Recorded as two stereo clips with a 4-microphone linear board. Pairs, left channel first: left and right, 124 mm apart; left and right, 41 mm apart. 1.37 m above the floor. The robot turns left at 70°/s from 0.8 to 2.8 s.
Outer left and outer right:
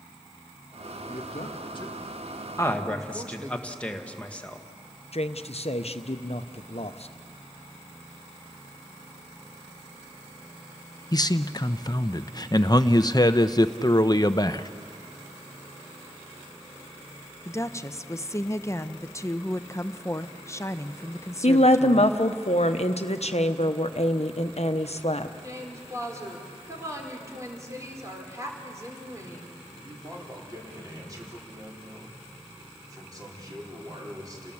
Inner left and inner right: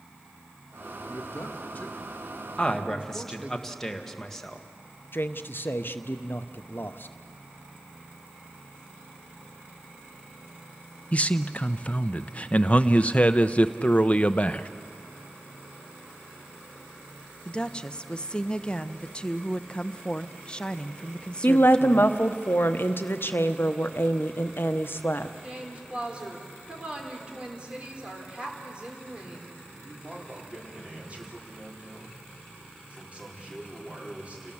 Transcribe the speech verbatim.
I breakfasted upstairs myself. Strange to say, she did not get lost. He seemed confounded and hung his head as if thoroughly aback. The Duchess was seeing again the two who had come forth, shining from the conservatory. He led the muffled form into the chamber where Amy and Annie slept. James Blauser, come on, you twin cities, our hat is in the ring. You thought about getting an answer from them, you know? From some shit or wireless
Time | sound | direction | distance
1.1 | a man speaking | 90° left | 1.8 m
2.6 | a man speaking | 25° left (ahead or behind) | 1.5 m
5.1 | a man speaking | 60° left (ahead or behind) | 0.9 m
11.1 | a man speaking | 35° left (ahead or behind) | 0.7 m
17.4 | a woman speaking | 25° left (ahead or behind) | 0.7 m
21.4 | a woman speaking | 60° left (ahead or behind) | 1.0 m
25.4 | a woman speaking | 25° right (ahead or behind) | 3.5 m
29.7 | a man speaking | 30° right (ahead or behind) | 4.5 m